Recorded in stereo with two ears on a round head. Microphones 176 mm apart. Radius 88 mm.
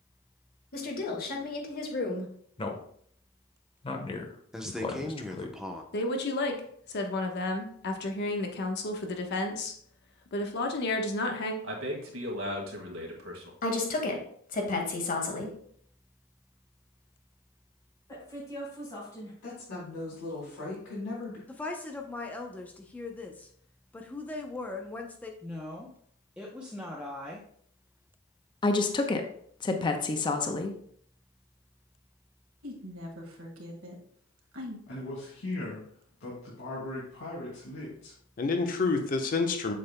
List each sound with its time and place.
0.7 s a woman speaking: 50° left (ahead or behind), 1.8 m
2.6 s a man speaking: 30° left (ahead or behind), 1.1 m
4.5 s a man speaking: 5° right (ahead or behind), 0.8 m
5.9 s a woman speaking: 60° left (ahead or behind), 1.2 m
11.6 s a man speaking: 75° right (ahead or behind), 2 m
13.6 s a woman speaking: 45° left (ahead or behind), 1.8 m
18.1 s a woman speaking: 15° left (ahead or behind), 4.5 m
19.4 s a woman speaking: 90° left, 4 m
21.5 s a woman speaking: 10° left (ahead or behind), 0.6 m
25.4 s a woman speaking: 5° right (ahead or behind), 0.7 m
28.6 s a woman speaking: 25° left (ahead or behind), 0.7 m
32.6 s a woman speaking: 75° right (ahead or behind), 1.7 m
34.9 s a man speaking: 70° left (ahead or behind), 2.5 m
38.4 s a man speaking: 45° left (ahead or behind), 1.0 m